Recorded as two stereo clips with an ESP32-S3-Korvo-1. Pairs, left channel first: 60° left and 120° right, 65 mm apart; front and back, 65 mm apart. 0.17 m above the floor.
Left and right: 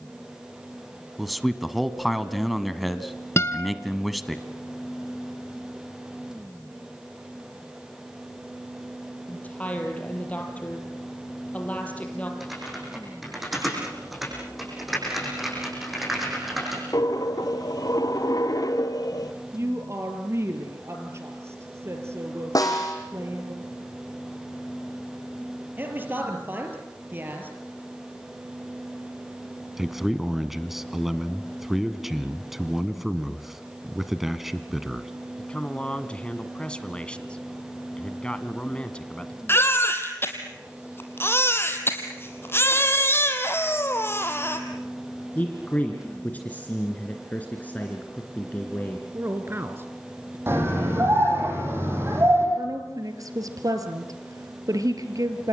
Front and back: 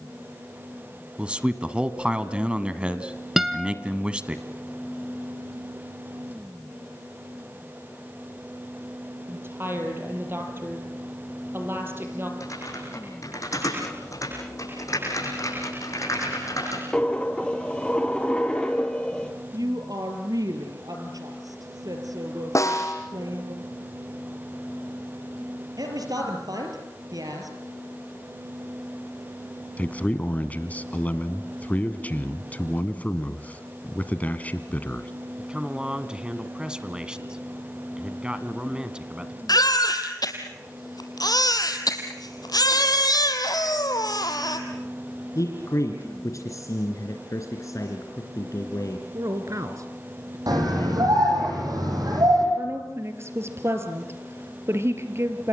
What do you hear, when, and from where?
1.2 s a man speaking: 150° left, 1.2 m
3.4 s a guitar: 95° left, 1.1 m
9.3 s a woman speaking: 125° left, 4.5 m
12.4 s typing on a keyboard: 35° right, 8 m
16.9 s a dropped coin: 75° left, 1.6 m
19.5 s a woman speaking: 165° right, 3 m
22.6 s a snare drum: 35° left, 4 m
25.8 s a man speaking: straight behind, 4.5 m
29.8 s a man speaking: 40° right, 1.2 m
35.4 s a man speaking: 115° left, 1.4 m
39.5 s a baby crying: 5° left, 2 m
45.4 s a man speaking: straight ahead, 2.5 m
49.1 s a man speaking: 165° right, 2 m
50.5 s a scream: 170° right, 9 m
52.6 s a woman speaking: 135° right, 3 m